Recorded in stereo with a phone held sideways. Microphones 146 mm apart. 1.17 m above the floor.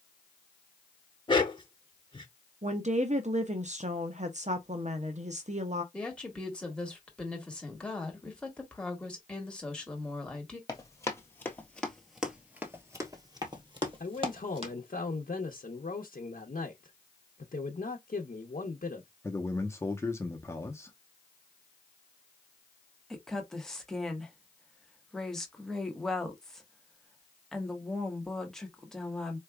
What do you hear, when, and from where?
1.3 s a dog barking: 35° left (ahead or behind), 1.1 m
2.6 s a woman speaking: 55° right (ahead or behind), 0.6 m
5.9 s a woman speaking: 5° left (ahead or behind), 1.8 m
10.7 s running footsteps: 25° left (ahead or behind), 1.5 m; by 14.7 s 40° right (ahead or behind), 1.8 m
14.0 s a man speaking: 70° left (ahead or behind), 0.7 m
19.2 s a man speaking: 20° left (ahead or behind), 0.8 m
23.1 s a woman speaking: 5° left (ahead or behind), 1.1 m